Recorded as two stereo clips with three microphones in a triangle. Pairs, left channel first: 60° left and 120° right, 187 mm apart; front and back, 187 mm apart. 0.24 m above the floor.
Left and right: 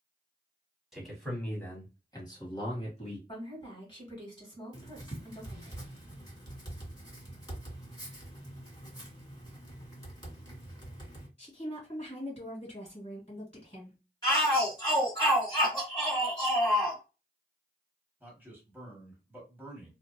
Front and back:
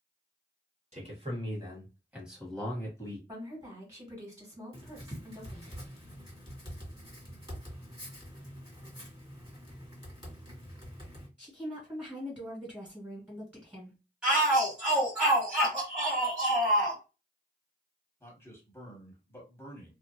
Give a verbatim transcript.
Take it from me then, and so long it bleeds. From her bag, she produced a small purse and opened it. She came out from behind the door of the dressing room and looked at him. Ow! Ow! Ow! Ow! Ow! Ow! Not just burn, but burning.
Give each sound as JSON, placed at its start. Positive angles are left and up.
{"t": 0.9, "sound": "a man speaking", "azimuth_deg": 150, "distance_m": 1.7}
{"t": 3.3, "sound": "a woman speaking", "azimuth_deg": 110, "distance_m": 2.0}
{"t": 4.7, "sound": "writing", "azimuth_deg": 115, "distance_m": 2.0}
{"t": 11.4, "sound": "a woman speaking", "azimuth_deg": 105, "distance_m": 2.0}
{"t": 14.2, "sound": "a shout", "azimuth_deg": 100, "distance_m": 1.6}
{"t": 18.2, "sound": "a man speaking", "azimuth_deg": -55, "distance_m": 1.4}